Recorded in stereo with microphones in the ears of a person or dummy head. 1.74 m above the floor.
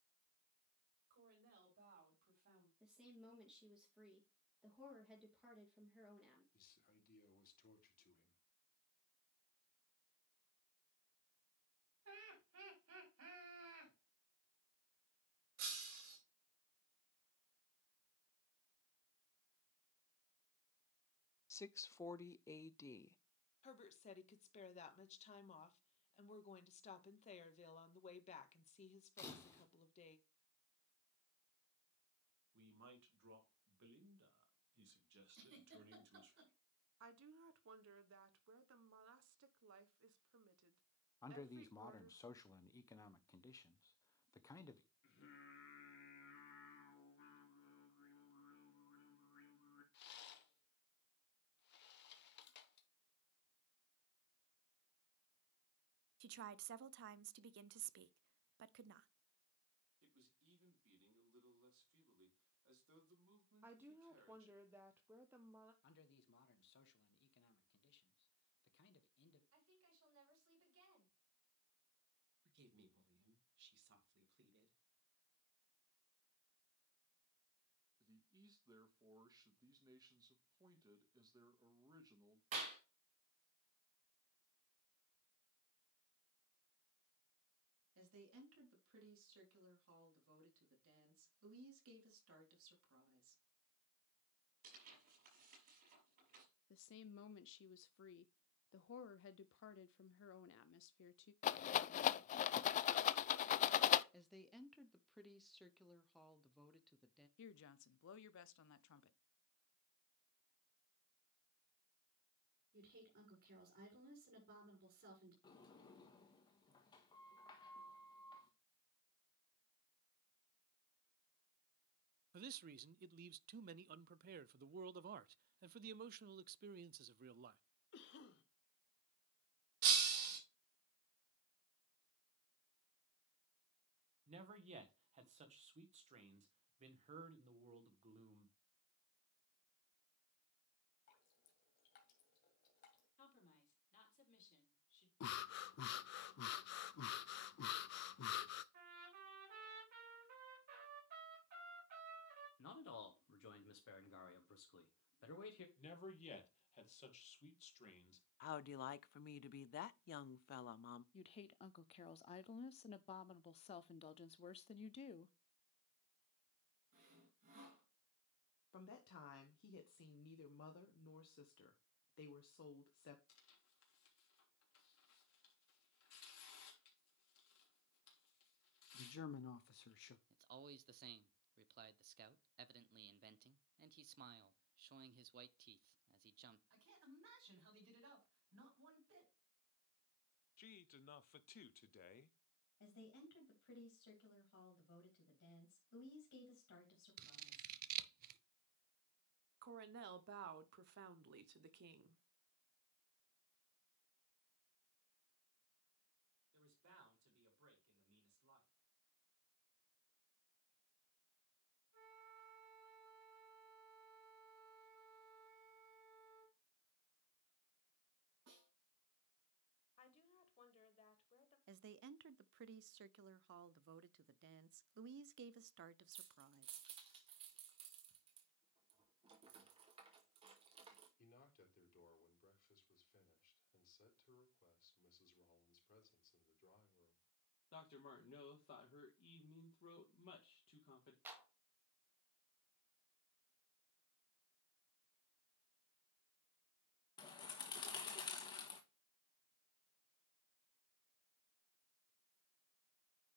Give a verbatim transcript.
Coronel bowed profoundly. The same moment she was free, the horror had departed from her own am. This idea was torture to him. six forty A D Herbert said he could spare that much time off, and we're going to stop in Thayerville on the way back and see his face a couple of days. We might drop Belinda, he suggested, turning to his friend. I do not wonder that where the monastic life is permitted, under these modern order... social and economic conditions, the kind of She tried several times to begin to speak, but could not. It was even beating a little less feebly, as though the movement I do not wonder that where the mon- Under these modern social and economic conditions, the kind of ind- I think I shall never sleep again. Forgive me, William, she softly pleaded. The East, therefore, should these nations appointed as their original... As they entered the pretty circular hall devoted to the dance, Louise gave a start of surprise. The same moment she was free, the horror had departed from her own atmosphere too. As they entered the pretty circular hall devoted to the dance... Here, Johnson, blow your best on that trumpet. You'd hate Uncle Carol's idleness and abominable self-indulgence. For this reason, it leaves too many unprepared for the world of art and for the emotional experiences of real life. Never yet had such sweet strains been heard in the world of gloom. Compromise, not submission, should be... Not at all, rejoined Miss Berengaria briskly. Better wait here. Never yet had such sweet strains. How'd you like for me to be that young fella, Mom? You'd hate Uncle Carol's idleness and abominable self-indulgence worse than you do. From that time, he had seen neither mother nor sister. They were sold separately. The German officer shook. It's always the same, replied the scout, evidently inventing, and he smiled, showing his white teeth as he jumped. I can't imagine how they did it up. Not one bit. She eat enough for two today. As they entered the pretty circular hall devoted to the dance, Louise gave a start of surprise. Coronel bowed profoundly to the king. There is bound to be a break in the meanest life. I do not wonder that where the... As they entered the pretty circular hall devoted to the dance, Louise gave a start of surprise. He knocked at their door when breakfast was finished and sent to request Missus Rollins' presence in the drawing room. Doctor Martineau thought her evening throat much too confident.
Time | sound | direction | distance
1.1 | a woman speaking | 60° right (ahead or behind) | 5.5 m
2.8 | a woman speaking | 5° right (ahead or behind) | 2.5 m
6.5 | a man speaking | 50° left (ahead or behind) | 2.5 m
12.1 | laughter | 80° right | 6 m
15.6 | breaking glass | 55° right (ahead or behind) | 5.5 m
21.5 | a woman speaking | 15° left (ahead or behind) | 0.6 m
23.6 | a woman speaking | 35° left (ahead or behind) | 1.5 m
29.2 | a camera shutter | 15° left (ahead or behind) | 2.5 m
32.5 | a man speaking | 65° right (ahead or behind) | 2.5 m
35.3 | a giggle | 65° right (ahead or behind) | 4.5 m
37.0 | a woman speaking | 75° right (ahead or behind) | 1.3 m
41.2 | a man speaking | 20° left (ahead or behind) | 0.9 m
45.0 | singing | 70° left (ahead or behind) | 3 m
49.9 | a rattle | 60° left (ahead or behind) | 1.3 m
56.2 | a woman speaking | 60° right (ahead or behind) | 0.6 m
60.0 | a man speaking | 75° right (ahead or behind) | 4 m
63.6 | a woman speaking | 10° right (ahead or behind) | 1.0 m
65.8 | a man speaking | 65° left (ahead or behind) | 1.9 m
69.5 | a woman speaking | 75° right (ahead or behind) | 5.5 m
72.5 | a woman speaking | 60° right (ahead or behind) | 2.5 m
78.0 | a man speaking | 15° right (ahead or behind) | 1.6 m
82.5 | a clap | 40° right (ahead or behind) | 3.5 m
88.0 | a woman speaking | 75° right (ahead or behind) | 4 m
94.6 | tearing paper | 50° right (ahead or behind) | 5.5 m
96.7 | a woman speaking | 70° left (ahead or behind) | 0.6 m
101.4 | a rattle | 40° left (ahead or behind) | 0.5 m
104.1 | a woman speaking | centre (ahead or behind) | 0.8 m
107.4 | a woman speaking | 75° left (ahead or behind) | 0.7 m
112.7 | a woman speaking | 55° right (ahead or behind) | 5.5 m
115.4 | a sliding door | 25° left (ahead or behind) | 1.4 m
122.3 | a man speaking | 50° right (ahead or behind) | 0.6 m
127.9 | a cough | 60° left (ahead or behind) | 1.5 m
129.8 | breaking glass | 50° right (ahead or behind) | 2.5 m
134.3 | a man speaking | 35° right (ahead or behind) | 1.5 m
141.1 | dripping | 45° left (ahead or behind) | 2 m
143.2 | a woman speaking | 40° left (ahead or behind) | 4 m
145.2 | breathing | 65° left (ahead or behind) | 0.5 m
148.7 | a trumpet | 55° right (ahead or behind) | 4.5 m
152.6 | a man speaking | 75° left (ahead or behind) | 1.4 m
155.8 | a man speaking | 35° left (ahead or behind) | 2 m
158.4 | a woman speaking | 50° left (ahead or behind) | 0.5 m
161.1 | a woman speaking | 30° left (ahead or behind) | 0.6 m
166.9 | sawing | 45° right (ahead or behind) | 4.5 m
168.7 | a woman speaking | 55° left (ahead or behind) | 1.1 m
173.3 | tearing paper | 85° left | 3 m
178.9 | a man speaking | 50° left (ahead or behind) | 0.6 m
180.3 | a man speaking | 50° right (ahead or behind) | 0.7 m
186.7 | a man speaking | 80° right | 5.5 m
190.6 | a man speaking | 50° left (ahead or behind) | 0.7 m
192.8 | a woman speaking | 70° left (ahead or behind) | 3 m
197.2 | scissors | 50° right (ahead or behind) | 0.8 m
199.6 | a woman speaking | 60° right (ahead or behind) | 1.0 m
206.5 | a man speaking | 80° right | 5 m
211.9 | a flute | 65° right (ahead or behind) | 2.5 m
218.5 | a snare drum | 65° right (ahead or behind) | 5 m
220.0 | a woman speaking | 40° left (ahead or behind) | 1.9 m
221.7 | a woman speaking | 65° right (ahead or behind) | 0.5 m
226.1 | keys jangling | 25° right (ahead or behind) | 0.8 m
231.2 | a man speaking | 50° left (ahead or behind) | 4 m
237.7 | a man speaking | 50° left (ahead or behind) | 1.5 m
241.2 | a clap | 15° right (ahead or behind) | 2 m
247.2 | a bird | 25° left (ahead or behind) | 1.4 m